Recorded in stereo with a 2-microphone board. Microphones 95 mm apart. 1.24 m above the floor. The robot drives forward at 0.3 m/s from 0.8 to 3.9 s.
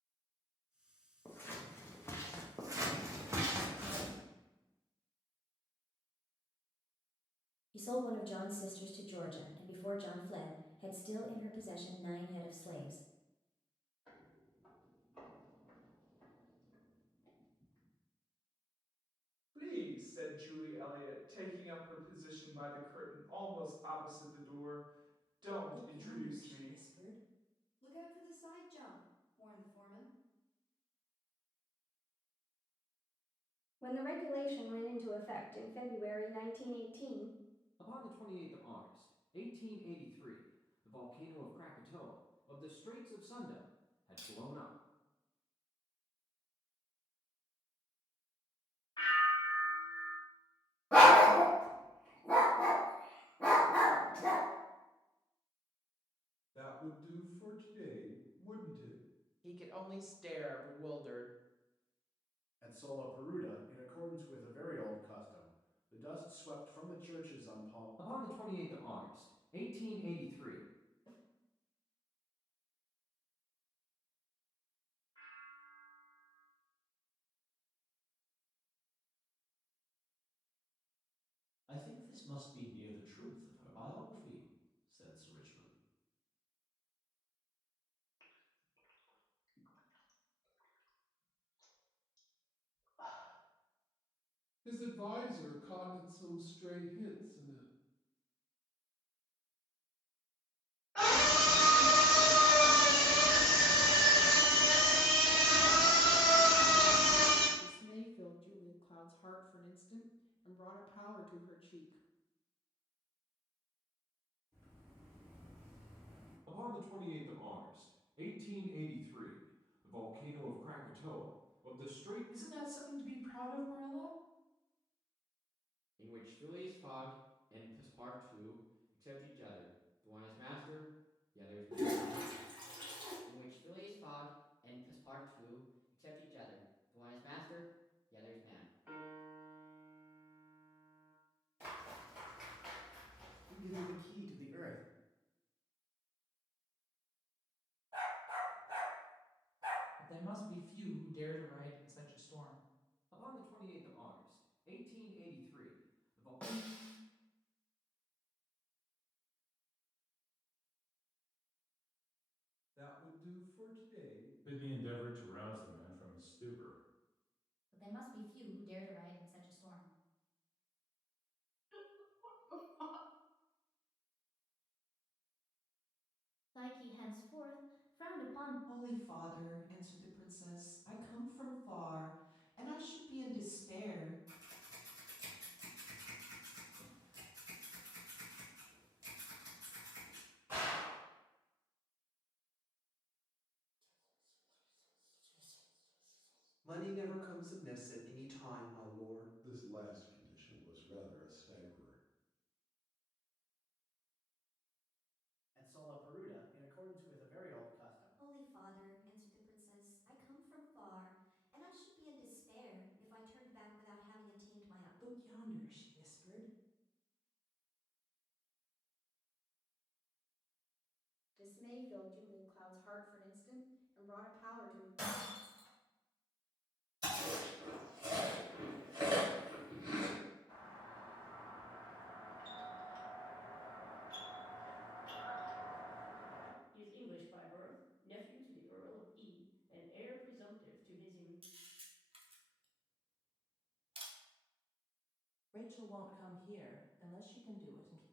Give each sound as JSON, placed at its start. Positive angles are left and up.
{"t": 1.2, "sound": "scissors", "side_deg": 25, "distance_m": 0.6}
{"t": 2.6, "sound": "scissors", "side_deg": -40, "distance_m": 0.5}
{"t": 7.7, "sound": "a woman speaking", "side_deg": 70, "distance_m": 0.8}
{"t": 14.1, "sound": "footsteps", "side_deg": -5, "distance_m": 1.9}
{"t": 19.6, "sound": "a woman speaking", "side_deg": -55, "distance_m": 1.3}
{"t": 25.7, "sound": "a woman speaking", "side_deg": -60, "distance_m": 1.1}
{"t": 27.8, "sound": "a woman speaking", "side_deg": 85, "distance_m": 1.2}
{"t": 33.8, "sound": "a woman speaking", "side_deg": 25, "distance_m": 0.8}
{"t": 37.8, "sound": "a man speaking", "side_deg": 65, "distance_m": 0.6}
{"t": 44.2, "sound": "crushing", "side_deg": -30, "distance_m": 1.0}
{"t": 49.0, "sound": "a bell", "side_deg": 60, "distance_m": 1.8}
{"t": 50.9, "sound": "a dog barking", "side_deg": 10, "distance_m": 0.8}
{"t": 56.5, "sound": "a man speaking", "side_deg": 85, "distance_m": 1.5}
{"t": 59.4, "sound": "a woman speaking", "side_deg": -5, "distance_m": 0.6}
{"t": 62.6, "sound": "a man speaking", "side_deg": 25, "distance_m": 0.8}
{"t": 68.0, "sound": "a man speaking", "side_deg": 30, "distance_m": 0.7}
{"t": 71.1, "sound": "a snare drum", "side_deg": 65, "distance_m": 1.5}
{"t": 75.2, "sound": "a bell", "side_deg": 60, "distance_m": 1.2}
{"t": 81.7, "sound": "a man speaking", "side_deg": 10, "distance_m": 1.4}
{"t": 88.2, "sound": "a gasp", "side_deg": 40, "distance_m": 0.9}
{"t": 94.7, "sound": "a woman speaking", "side_deg": 25, "distance_m": 1.1}
{"t": 101.0, "sound": "a scream", "side_deg": 10, "distance_m": 2.0}
{"t": 107.6, "sound": "a woman speaking", "side_deg": 80, "distance_m": 0.6}
{"t": 114.5, "sound": "footsteps", "side_deg": -30, "distance_m": 1.6}
{"t": 116.5, "sound": "a man speaking", "side_deg": -70, "distance_m": 0.9}
{"t": 122.3, "sound": "a woman speaking", "side_deg": 0, "distance_m": 1.8}
{"t": 126.0, "sound": "a man speaking", "side_deg": -35, "distance_m": 0.6}
{"t": 131.7, "sound": "a toilet flushing", "side_deg": -50, "distance_m": 0.9}
{"t": 133.3, "sound": "a man speaking", "side_deg": 40, "distance_m": 1.0}
{"t": 138.9, "sound": "a piano", "side_deg": -20, "distance_m": 0.9}
{"t": 141.6, "sound": "footsteps", "side_deg": -25, "distance_m": 1.4}
{"t": 143.5, "sound": "a man speaking", "side_deg": -35, "distance_m": 0.6}
{"t": 147.9, "sound": "a dog barking", "side_deg": -50, "distance_m": 1.7}
{"t": 150.0, "sound": "a woman speaking", "side_deg": 35, "distance_m": 1.0}
{"t": 153.1, "sound": "a man speaking", "side_deg": 30, "distance_m": 1.0}
{"t": 156.4, "sound": "a snare drum", "side_deg": 10, "distance_m": 0.6}
{"t": 162.8, "sound": "a man speaking", "side_deg": -30, "distance_m": 1.4}
{"t": 164.4, "sound": "a man speaking", "side_deg": 40, "distance_m": 1.2}
{"t": 167.7, "sound": "a woman speaking", "side_deg": -5, "distance_m": 1.8}
{"t": 171.7, "sound": "laughter", "side_deg": 0, "distance_m": 1.3}
{"t": 176.6, "sound": "a woman speaking", "side_deg": 55, "distance_m": 0.7}
{"t": 178.7, "sound": "a woman speaking", "side_deg": 80, "distance_m": 1.7}
{"t": 184.3, "sound": "scissors", "side_deg": -40, "distance_m": 1.1}
{"t": 190.5, "sound": "a gunshot", "side_deg": -20, "distance_m": 1.4}
{"t": 193.8, "sound": "whispering", "side_deg": -60, "distance_m": 0.8}
{"t": 196.6, "sound": "a woman speaking", "side_deg": 15, "distance_m": 1.9}
{"t": 199.4, "sound": "a man speaking", "side_deg": -45, "distance_m": 0.9}
{"t": 205.6, "sound": "a man speaking", "side_deg": 25, "distance_m": 1.3}
{"t": 208.2, "sound": "a woman speaking", "side_deg": -20, "distance_m": 1.6}
{"t": 215.0, "sound": "a woman speaking", "side_deg": 5, "distance_m": 1.6}
{"t": 221.4, "sound": "a woman speaking", "side_deg": 5, "distance_m": 1.5}
{"t": 225.0, "sound": "breaking glass", "side_deg": -10, "distance_m": 1.3}
{"t": 227.0, "sound": "chewing", "side_deg": -45, "distance_m": 1.7}
{"t": 230.5, "sound": "a doorbell", "side_deg": 50, "distance_m": 1.2}
{"t": 236.7, "sound": "a man speaking", "side_deg": 85, "distance_m": 1.5}
{"t": 241.4, "sound": "a camera shutter", "side_deg": -90, "distance_m": 0.5}
{"t": 245.5, "sound": "a woman speaking", "side_deg": 25, "distance_m": 0.9}